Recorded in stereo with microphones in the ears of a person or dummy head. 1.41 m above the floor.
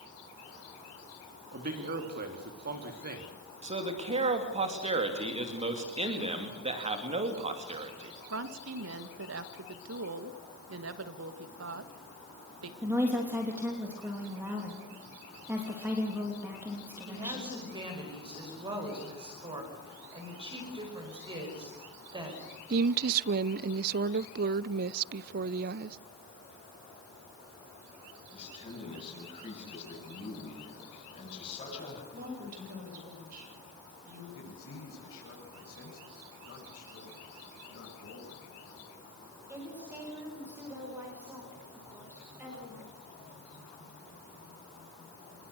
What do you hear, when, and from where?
1.5 s a man speaking: 50° right (ahead or behind), 2.5 m
3.6 s a man speaking: 35° right (ahead or behind), 2.5 m
8.3 s a woman speaking: 75° right (ahead or behind), 1.5 m
12.8 s a woman speaking: 15° right (ahead or behind), 2.5 m
17.1 s a woman speaking: 25° right (ahead or behind), 5 m
22.7 s a woman speaking: 55° right (ahead or behind), 0.5 m
28.3 s a man speaking: 35° left (ahead or behind), 9.5 m
32.1 s a woman speaking: 50° right (ahead or behind), 8.5 m
34.3 s a man speaking: 80° left, 8.5 m
39.5 s a woman speaking: 10° right (ahead or behind), 5 m